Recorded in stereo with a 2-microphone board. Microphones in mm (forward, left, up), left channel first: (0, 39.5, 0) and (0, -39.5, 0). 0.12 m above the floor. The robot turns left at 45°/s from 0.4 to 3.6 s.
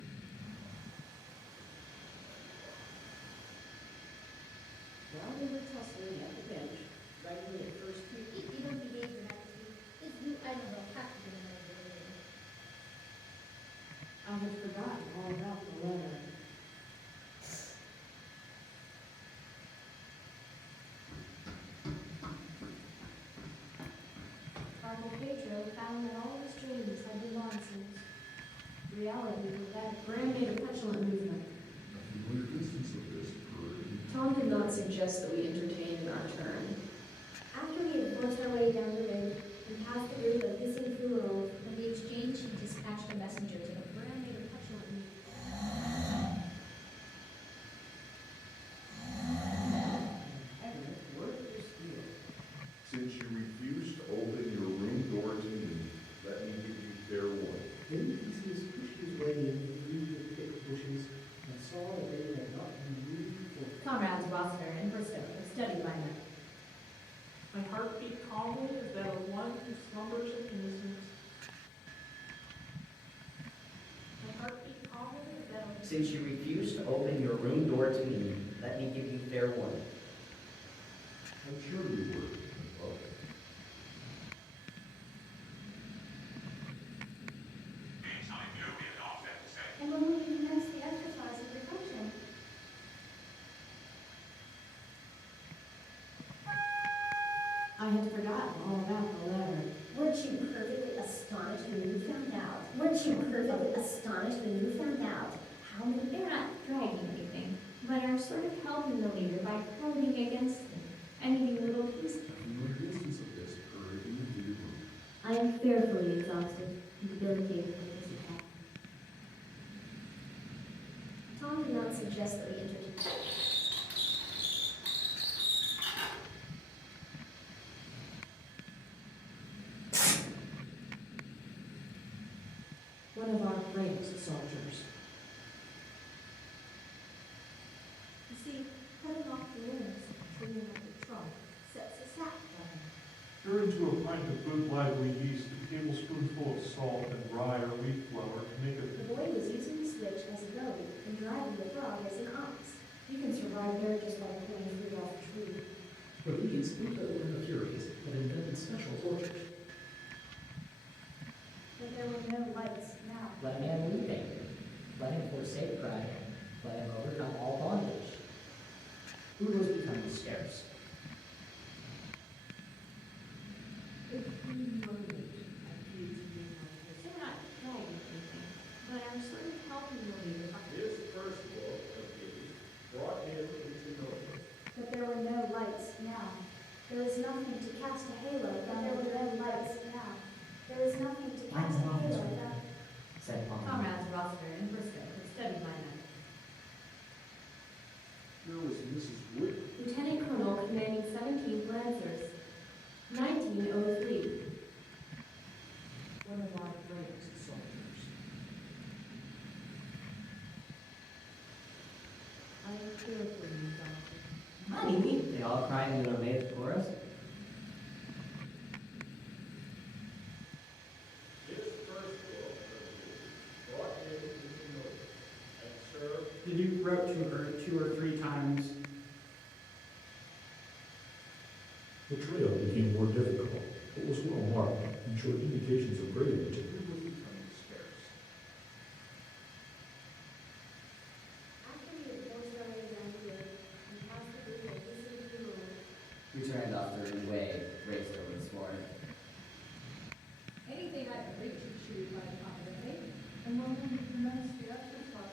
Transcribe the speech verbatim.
Well, we were tussling at the bench, right near the first tree. You, you don't behave, Your Majesty. If you, I don't know, have to be the man. I had forgotten all about the letter. Cardinal Pedro found that all his dreams had been nonsense. Reality was that Graham made a petulant movement. Tom did not suggest that we entertain in our turn. After we had forced our way down the road and passed the group of hissing fools, when we exchanged, he dispatched a messenger to the Graham made a petulant movement. Since you refused to open your room door to me, let me give you fair warning. Then Theseus pushed his way in through the thick bushes and saw that they had not been moved for Comrades Rossiter and Bristow had studied my neck. My heart beat calmly as that of one who slumbers in innocence. My heart beat calmly as that of... Since you refused to open your room door to me, let me give you fair warning. I'm sure you were. Okay. And when will you commence the exercise of your function? I had forgotten all about the letter. Weren't you perfectly astonished when you found out? Weren't you perfectly astonished when you found out how many... They're not dragging anything, but are sort of helping the leader by crowding against him. Anything little piece. I am fearfully exhausted and debilitated by this attack. Tom did not suggest that we entertain. One of our bravest soldiers. You see, cutting off the limbs, cleaning up the trunk, sets a sap going. Stir into a pint of good lively yeast, a tablespoonful of salt and rye or wheat flour to make it. The boy was using the switch as a goad and driving the frog as an ox. You can survive there just by pulling fruit off the tree. But these people were the Furies had invented special tortures. But there were no lights now. Let a man leave anger. Let him forsake pride. Let him overcome all bondage. Food was becoming scarce. They're not dragging anything, but I'm sort of helping the leader. His first book of Gideon brought him into notice. But there were no lights now. There was nothing to cast a halo. But there were no lights now. There was nothing to cast a halo. Said Comrades Rossiter and Bristow had studied my neck. There was Missus Wood. Lieutenant Colonel commanding seventeenth Lancers. nineteen oh three. One of our bravest soldiers. I am fearfully exhausted. Money? They all cried in an amazed chorus. His first book brought him into notice and served. The Duke wrote to her two or three times. The trail became more difficult, but was well marked and showed indications of great activity. Food was becoming scarce. After we had forced our way down the road and passed the group of hissing fools, we turned off the way, raced over the sward. Anything I could reach, she replied confidently, and when we commenced the exercise.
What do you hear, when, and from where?
5.1 s a woman speaking: 30° right (ahead or behind), 1.6 m
8.3 s a woman speaking: centre (ahead or behind), 1.2 m
14.2 s a woman speaking: 15° left (ahead or behind), 1.7 m
17.4 s breathing: 50° right (ahead or behind), 1.3 m
21.1 s running footsteps: 60° left (ahead or behind), 1.7 m; by 24.7 s 30° right (ahead or behind), 0.8 m
24.8 s a woman speaking: 15° left (ahead or behind), 1.1 m
30.0 s a woman speaking: 20° left (ahead or behind), 1.2 m
31.9 s a man speaking: 5° left (ahead or behind), 1.1 m
34.1 s a woman speaking: 15° right (ahead or behind), 1.5 m
37.5 s a woman speaking: 15° left (ahead or behind), 1.1 m
41.6 s a woman speaking: 40° left (ahead or behind), 1.9 m
43.9 s a woman speaking: 10° right (ahead or behind), 1.8 m
45.2 s snoring: 30° left (ahead or behind), 1.3 m
50.2 s a man speaking: 15° right (ahead or behind), 1.6 m
52.8 s a man speaking: 20° left (ahead or behind), 1.8 m
57.9 s a man speaking: 20° left (ahead or behind), 1.3 m
63.8 s a woman speaking: 25° left (ahead or behind), 1.6 m
67.5 s a woman speaking: 20° left (ahead or behind), 1.1 m
74.2 s a woman speaking: 25° left (ahead or behind), 1.4 m
75.8 s a man speaking: 10° left (ahead or behind), 1.1 m
81.4 s a man speaking: 50° left (ahead or behind), 1.6 m
88.0 s whispering: 10° right (ahead or behind), 1.5 m
89.8 s a woman speaking: 30° right (ahead or behind), 1.2 m
96.5 s a flute: 55° right (ahead or behind), 0.5 m
97.8 s a woman speaking: 10° left (ahead or behind), 1.3 m
99.9 s a woman speaking: 15° right (ahead or behind), 1.8 m
102.7 s a woman speaking: 20° left (ahead or behind), 1.7 m
106.1 s a woman speaking: 35° right (ahead or behind), 1.6 m
112.3 s a man speaking: 25° left (ahead or behind), 1.6 m
115.2 s a woman speaking: 15° right (ahead or behind), 1.2 m
121.4 s a woman speaking: 20° left (ahead or behind), 1.6 m
123.0 s cutlery clinking: 25° right (ahead or behind), 0.7 m
129.9 s tape being pulled: 35° left (ahead or behind), 0.8 m
133.2 s a woman speaking: centre (ahead or behind), 1.6 m
138.3 s a woman speaking: 30° right (ahead or behind), 1.9 m
143.4 s a man speaking: 20° left (ahead or behind), 1.5 m
149.0 s a woman speaking: 10° right (ahead or behind), 1.6 m
153.1 s a woman speaking: 15° right (ahead or behind), 1.3 m
156.2 s a man speaking: 20° right (ahead or behind), 1.4 m
161.8 s a woman speaking: 30° left (ahead or behind), 1.7 m
163.4 s a man speaking: 10° right (ahead or behind), 1.8 m
169.4 s a man speaking: 20° left (ahead or behind), 1.3 m
174.1 s a woman speaking: 25° right (ahead or behind), 1.3 m
177.0 s a woman speaking: 5° left (ahead or behind), 1.3 m
180.7 s a man speaking: 20° right (ahead or behind), 1.7 m
184.8 s a woman speaking: 35° left (ahead or behind), 1.9 m
188.7 s a woman speaking: 5° left (ahead or behind), 1.7 m
191.5 s a man speaking: 45° left (ahead or behind), 1.7 m
193.6 s a woman speaking: 20° right (ahead or behind), 1.1 m
198.4 s a man speaking: 20° right (ahead or behind), 1.2 m
199.8 s a woman speaking: 20° right (ahead or behind), 1.2 m
206.2 s a woman speaking: 5° left (ahead or behind), 1.8 m
212.6 s a woman speaking: 10° right (ahead or behind), 1.1 m
214.7 s a man speaking: 5° left (ahead or behind), 1.1 m
221.4 s a man speaking: 15° right (ahead or behind), 1.4 m
226.4 s a man speaking: 20° right (ahead or behind), 1.1 m
232.1 s a man speaking: 25° right (ahead or behind), 1.5 m
236.7 s a man speaking: centre (ahead or behind), 1.7 m
241.6 s a woman speaking: 15° left (ahead or behind), 1.1 m
246.3 s a man speaking: 20° left (ahead or behind), 2.0 m
250.7 s a woman speaking: 20° right (ahead or behind), 1.3 m
253.4 s a woman speaking: 25° left (ahead or behind), 1.5 m